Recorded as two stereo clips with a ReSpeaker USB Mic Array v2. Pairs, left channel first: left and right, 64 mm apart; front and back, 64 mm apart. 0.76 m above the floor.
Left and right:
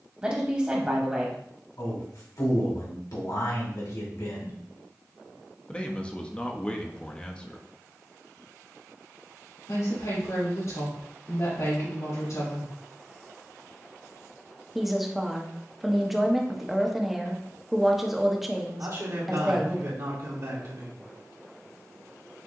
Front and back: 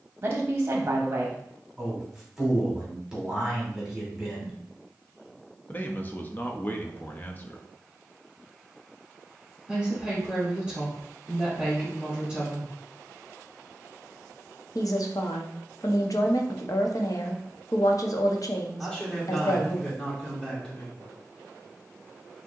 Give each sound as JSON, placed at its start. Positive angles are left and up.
{"t": 0.2, "sound": "a woman speaking", "azimuth_deg": -150, "distance_m": 0.9}
{"t": 1.8, "sound": "a man speaking", "azimuth_deg": 95, "distance_m": 2.0}
{"t": 5.7, "sound": "a man speaking", "azimuth_deg": 35, "distance_m": 0.6}
{"t": 9.7, "sound": "a woman speaking", "azimuth_deg": 100, "distance_m": 2.5}
{"t": 14.8, "sound": "a woman speaking", "azimuth_deg": -5, "distance_m": 0.7}
{"t": 18.8, "sound": "a man speaking", "azimuth_deg": -75, "distance_m": 1.9}